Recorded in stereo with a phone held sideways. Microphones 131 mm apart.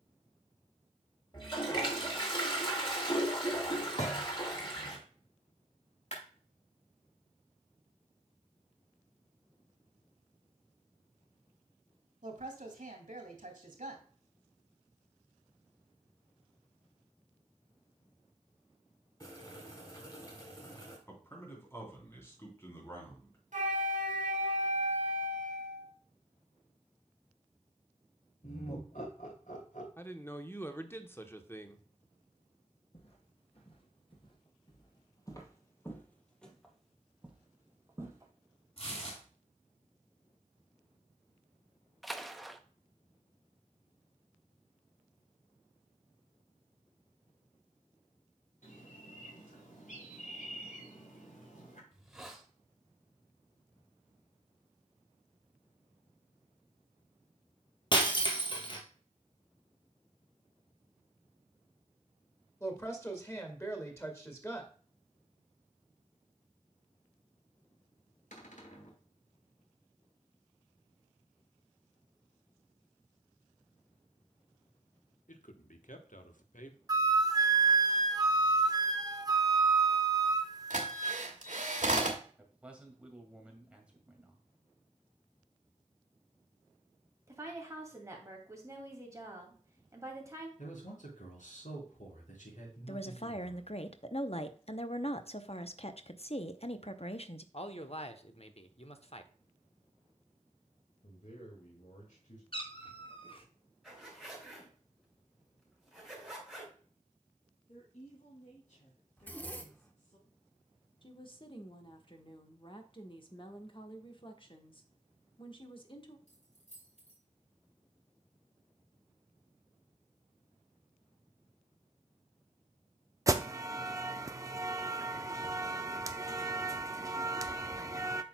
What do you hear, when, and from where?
1.3 s a toilet flushing: 40° left (ahead or behind), 2 m
4.0 s a thud: 60° left (ahead or behind), 1.5 m
6.1 s a clap: 60° left (ahead or behind), 2 m
12.2 s a woman speaking: 80° right, 2.5 m
19.2 s boiling: 30° left (ahead or behind), 3.5 m
21.1 s a man speaking: 20° left (ahead or behind), 3.5 m
23.5 s a flute: 70° right (ahead or behind), 1.7 m
28.4 s laughter: 70° left (ahead or behind), 2.5 m
30.0 s a man speaking: 15° left (ahead or behind), 0.9 m
32.9 s footsteps: 50° left (ahead or behind), 2 m; by 38.3 s 25° right (ahead or behind), 1.7 m
38.8 s tearing paper: 50° left (ahead or behind), 3 m
42.0 s a splash: centre (ahead or behind), 0.7 m
48.6 s a bird: 80° left, 3.5 m
51.9 s a hiss: 5° right (ahead or behind), 1.2 m
57.9 s breaking glass: 40° left (ahead or behind), 1.6 m
62.6 s a woman speaking: 20° left (ahead or behind), 1.9 m
68.3 s a cupboard door: 70° left (ahead or behind), 1.7 m
75.3 s a man speaking: 80° left, 1.0 m
76.9 s a flute: 30° right (ahead or behind), 0.7 m
80.7 s a drill: 75° right (ahead or behind), 1.8 m
82.4 s a man speaking: 10° right (ahead or behind), 2.0 m
87.3 s a woman speaking: 25° right (ahead or behind), 2.5 m
90.6 s a man speaking: 75° left (ahead or behind), 4 m
92.9 s a woman speaking: 50° left (ahead or behind), 0.6 m
97.5 s a man speaking: 50° left (ahead or behind), 0.8 m
101.0 s a man speaking: 70° left (ahead or behind), 1.9 m
102.5 s a cat meowing: 40° left (ahead or behind), 0.9 m
103.8 s a zipper: centre (ahead or behind), 5 m
107.7 s a woman speaking: 70° left (ahead or behind), 2.5 m
109.2 s a zipper: 15° left (ahead or behind), 0.8 m
111.0 s a woman speaking: 40° left (ahead or behind), 1.2 m
116.3 s keys jangling: 60° left (ahead or behind), 3.5 m
123.3 s an alarm: 25° right (ahead or behind), 0.5 m